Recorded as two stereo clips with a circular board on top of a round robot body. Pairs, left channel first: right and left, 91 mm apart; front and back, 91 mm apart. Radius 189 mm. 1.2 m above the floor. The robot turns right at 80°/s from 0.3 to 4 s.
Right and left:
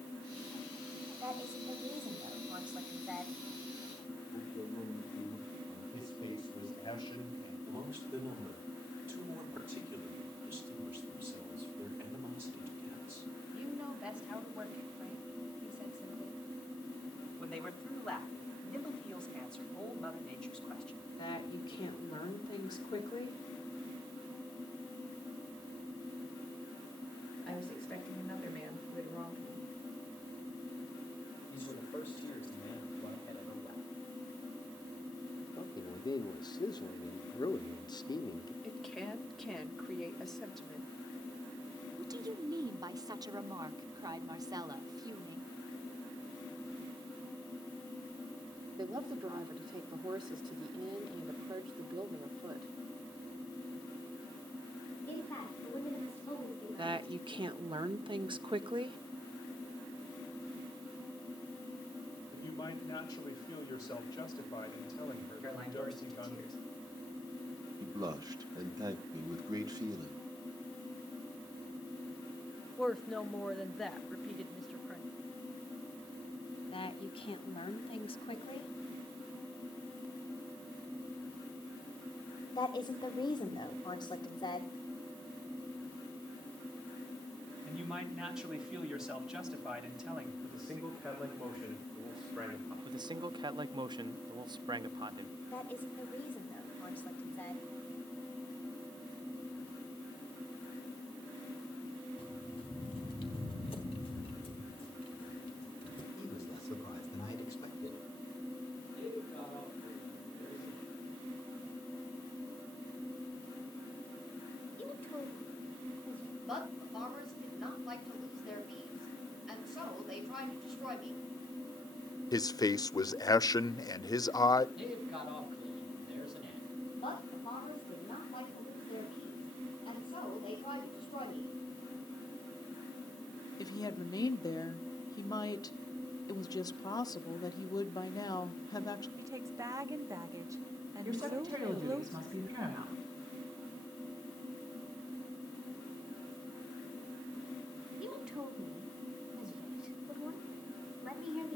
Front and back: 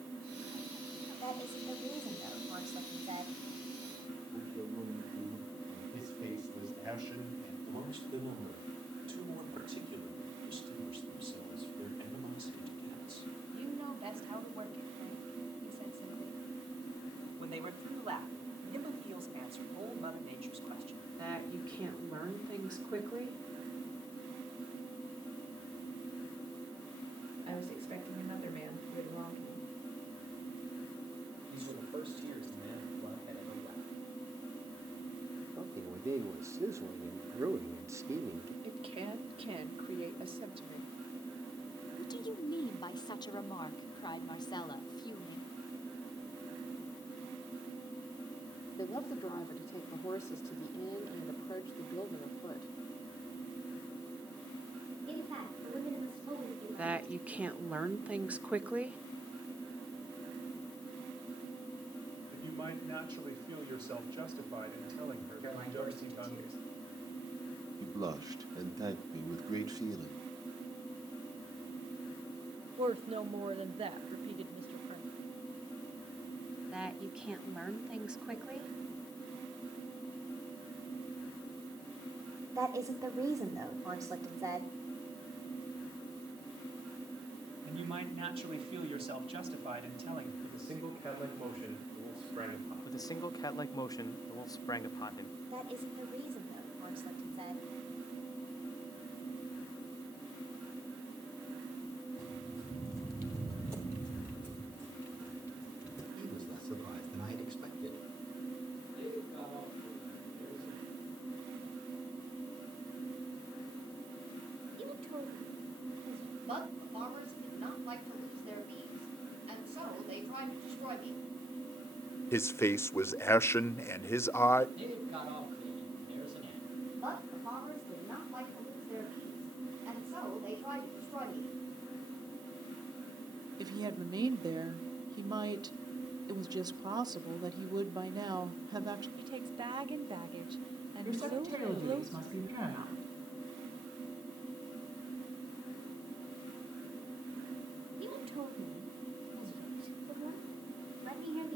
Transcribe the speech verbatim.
That isn't the reason, though, Morse-Looking said. The woman came. His face was ashen and amongst the number, two more particularly distinguished themselves for their animosity to cats. You know best how to work it, Frank, he said simply. When they were through laughing, Nimbleheels answered Old Mother Nature's question. That you can't learn things quickly? I was expecting another man with long hair. These were the first years a man with one had ever left. Something within was sizzling and brewing and steaming. It can, can create a sentiment. What do you mean by such a remark? Cried Marcella, fuming. They left the driver to take the horses to the inn and approached the building afoot. That you can't learn things quickly? You might naturally feel yourself justified in telling her that you don't think I'm it. He blushed and thanked me with great feeling. Worth no more than that, repeated Mister Frank. That you can't learn things quickly? That isn't the reason, though, Morse-Looking said. And you might naturally feel yourself justified in telling her. With a single cat-like motion, the wolf sprang upon him. With a single cat-like motion, the wolf sprang upon him. That isn't the reason, though, Morse-Looking said. He was less surprised than I had expected. You told me. But the farmers did not like to lose their beans, and so they tried to destroy me. His face was ashen, and his eye... But the farmers did not like to lose their beans, and so they tried to destroy me. If he had remained there, he might... It was just possible that he would by now have actually... He takes bag and baggage, and your secretarial duties must be paramount. You told me.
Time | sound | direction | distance
1.2 | a woman speaking | 10° left | 4 m
4.3 | a man speaking | 160° right | 3 m
5.9 | a man speaking | 135° right | 7.5 m
7.7 | a man speaking | 155° left | 7.5 m
13.5 | a woman speaking | 170° left | 4 m
17.4 | a man speaking | 170° right | 3.5 m
21.2 | a woman speaking | 135° right | 2.5 m
27.4 | a woman speaking | 175° right | 9.5 m
31.5 | a man speaking | 155° right | 2.5 m
35.6 | a man speaking | 125° right | 0.9 m
38.6 | a woman speaking | straight behind | 1.9 m
42.0 | a woman speaking | 45° left | 0.8 m
48.8 | a woman speaking | 55° left | 1.1 m
55.1 | a woman speaking | 155° right | 6 m
56.8 | a woman speaking | 105° left | 1.1 m
62.3 | a man speaking | 140° right | 1.8 m
65.4 | a man speaking | straight behind | 5 m
67.8 | a man speaking | 135° left | 1.8 m
72.8 | a woman speaking | straight behind | 0.7 m
76.7 | a woman speaking | 100° right | 1.4 m
82.5 | a woman speaking | 125° right | 1.7 m
87.6 | a man speaking | 170° left | 4 m
90.4 | a man speaking | 175° left | 4.5 m
92.8 | a man speaking | 50° left | 0.5 m
95.5 | a woman speaking | 160° right | 2.0 m
102.2 | footsteps | 120° right | 3 m
106.2 | a man speaking | 145° right | 5.5 m
108.9 | a man speaking | 165° right | 9 m
114.8 | a woman speaking | 160° right | 3 m
116.4 | a woman speaking | 175° left | 8.5 m
122.3 | a man speaking | 55° right | 0.8 m
124.8 | a man speaking | 175° left | 6 m
127.0 | a woman speaking | 115° right | 5 m
133.6 | a woman speaking | 135° right | 0.9 m
139.2 | a woman speaking | 145° left | 0.9 m
141.0 | a woman speaking | 135° left | 3.5 m
148.0 | a woman speaking | 170° left | 3.5 m